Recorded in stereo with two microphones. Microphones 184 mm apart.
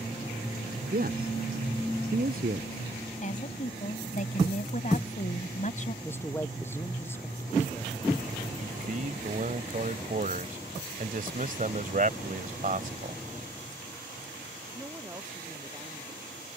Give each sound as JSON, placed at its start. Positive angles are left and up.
{"t": 0.9, "sound": "a man speaking", "side_deg": -55}
{"t": 3.2, "sound": "a woman speaking", "side_deg": 45}
{"t": 6.0, "sound": "a man speaking", "side_deg": 15}
{"t": 8.6, "sound": "a man speaking", "side_deg": -45}
{"t": 14.8, "sound": "a woman speaking", "side_deg": -20}